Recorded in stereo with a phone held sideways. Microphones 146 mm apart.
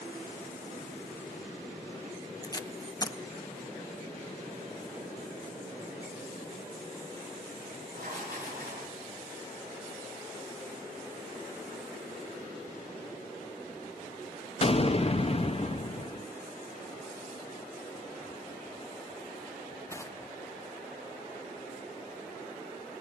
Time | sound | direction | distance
2.4 | tape being pulled | 25° left (ahead or behind) | 0.8 m
7.9 | writing | 70° right (ahead or behind) | 8.5 m
14.6 | an explosion | 40° left (ahead or behind) | 0.6 m
19.9 | crushing | 20° left (ahead or behind) | 1.4 m